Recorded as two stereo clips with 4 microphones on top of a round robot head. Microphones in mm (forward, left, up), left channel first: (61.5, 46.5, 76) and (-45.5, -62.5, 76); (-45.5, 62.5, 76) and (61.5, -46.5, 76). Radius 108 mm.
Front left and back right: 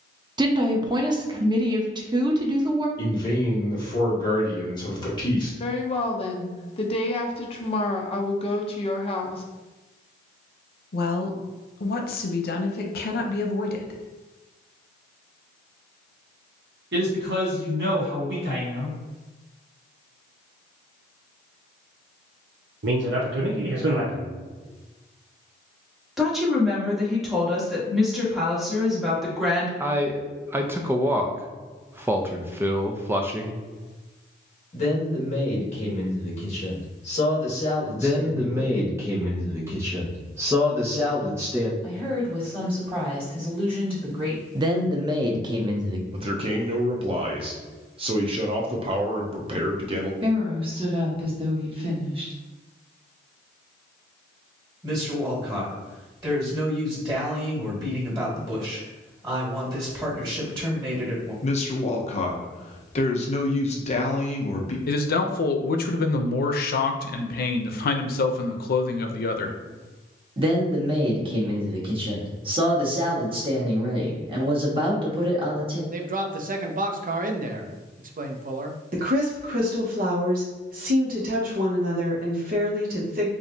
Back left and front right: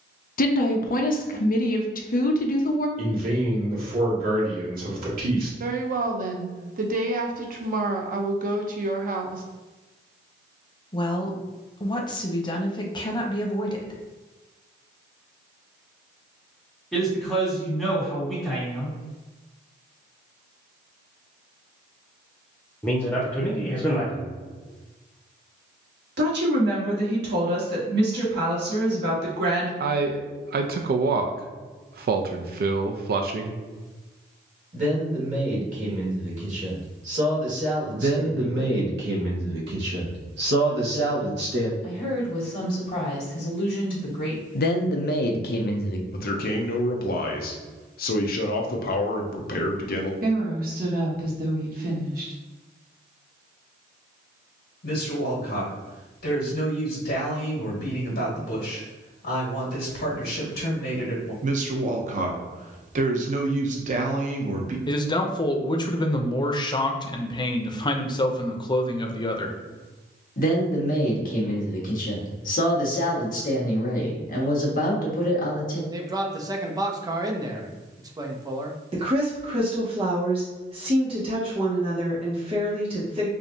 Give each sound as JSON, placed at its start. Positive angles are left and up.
{"t": 0.4, "sound": "a woman speaking", "azimuth_deg": 165, "distance_m": 0.7}
{"t": 3.0, "sound": "a man speaking", "azimuth_deg": -15, "distance_m": 1.8}
{"t": 5.6, "sound": "a woman speaking", "azimuth_deg": -10, "distance_m": 0.7}
{"t": 10.9, "sound": "a woman speaking", "azimuth_deg": 70, "distance_m": 0.7}
{"t": 16.9, "sound": "a man speaking", "azimuth_deg": -135, "distance_m": 1.9}
{"t": 22.8, "sound": "a man speaking", "azimuth_deg": -145, "distance_m": 0.6}
{"t": 26.2, "sound": "a woman speaking", "azimuth_deg": -45, "distance_m": 1.6}
{"t": 29.8, "sound": "a man speaking", "azimuth_deg": -60, "distance_m": 0.5}
{"t": 34.7, "sound": "a man speaking", "azimuth_deg": 0, "distance_m": 1.7}
{"t": 38.0, "sound": "a man speaking", "azimuth_deg": -60, "distance_m": 1.1}
{"t": 41.8, "sound": "a woman speaking", "azimuth_deg": 165, "distance_m": 1.4}
{"t": 44.5, "sound": "a man speaking", "azimuth_deg": 160, "distance_m": 0.6}
{"t": 46.1, "sound": "a man speaking", "azimuth_deg": 165, "distance_m": 0.5}
{"t": 50.2, "sound": "a woman speaking", "azimuth_deg": -80, "distance_m": 1.1}
{"t": 54.8, "sound": "a woman speaking", "azimuth_deg": 160, "distance_m": 1.6}
{"t": 61.4, "sound": "a woman speaking", "azimuth_deg": -5, "distance_m": 0.6}
{"t": 64.9, "sound": "a man speaking", "azimuth_deg": 70, "distance_m": 0.6}
{"t": 70.4, "sound": "a man speaking", "azimuth_deg": 170, "distance_m": 1.2}
{"t": 75.9, "sound": "a man speaking", "azimuth_deg": -110, "distance_m": 0.7}
{"t": 78.9, "sound": "a woman speaking", "azimuth_deg": -105, "distance_m": 1.1}